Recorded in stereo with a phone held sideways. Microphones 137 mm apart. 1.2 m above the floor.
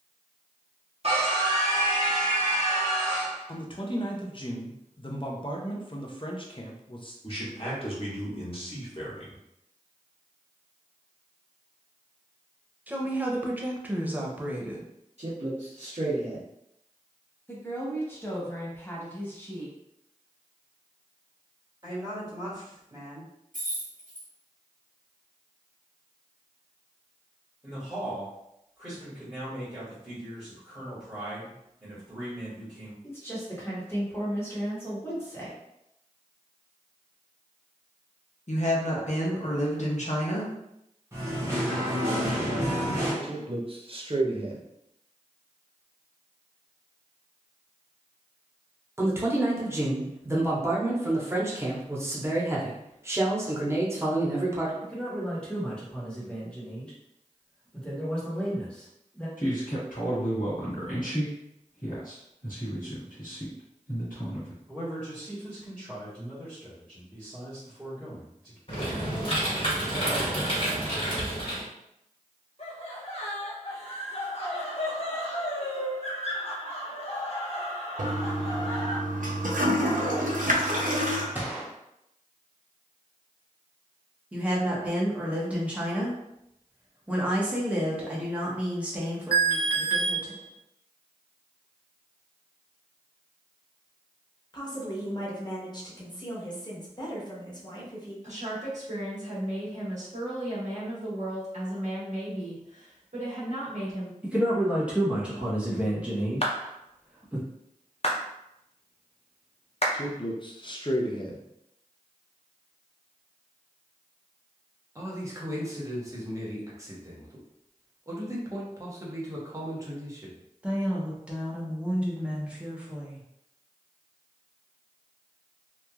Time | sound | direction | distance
1.0 | a scream | 50° right (ahead or behind) | 1.1 m
3.5 | a man speaking | 40° left (ahead or behind) | 0.5 m
7.2 | a man speaking | 40° left (ahead or behind) | 0.9 m
12.9 | a woman speaking | 10° right (ahead or behind) | 0.6 m
15.2 | a man speaking | 55° right (ahead or behind) | 1.0 m
17.5 | a woman speaking | 15° left (ahead or behind) | 0.8 m
21.8 | a woman speaking | 25° right (ahead or behind) | 1.7 m
23.5 | keys jangling | 65° right (ahead or behind) | 1.2 m
27.6 | a man speaking | 15° right (ahead or behind) | 1.5 m
33.0 | a woman speaking | 20° left (ahead or behind) | 1.1 m
38.5 | a woman speaking | 60° left (ahead or behind) | 0.8 m
41.1 | singing | 20° right (ahead or behind) | 1.0 m
43.2 | a man speaking | 45° right (ahead or behind) | 0.5 m
49.0 | a man speaking | 20° right (ahead or behind) | 0.7 m
54.8 | a man speaking | 5° left (ahead or behind) | 1.2 m
59.4 | a man speaking | 75° left (ahead or behind) | 1.4 m
64.7 | a man speaking | 10° right (ahead or behind) | 1.2 m
68.7 | typing on a keyboard | 45° left (ahead or behind) | 1.7 m
72.6 | laughter | 50° left (ahead or behind) | 0.7 m
78.0 | a toilet flushing | 75° right (ahead or behind) | 0.6 m
81.3 | a gunshot | 10° right (ahead or behind) | 0.7 m
84.3 | a woman speaking | 10° right (ahead or behind) | 0.9 m
89.3 | an alarm | 25° left (ahead or behind) | 1.0 m
94.5 | a woman speaking | 30° left (ahead or behind) | 0.7 m
98.2 | a woman speaking | 60° right (ahead or behind) | 1.3 m
104.2 | a man speaking | 10° right (ahead or behind) | 0.9 m
106.4 | a clap | 50° left (ahead or behind) | 0.5 m
109.9 | a man speaking | 35° left (ahead or behind) | 0.5 m
115.0 | a man speaking | 20° right (ahead or behind) | 0.8 m
120.6 | a woman speaking | 10° right (ahead or behind) | 0.7 m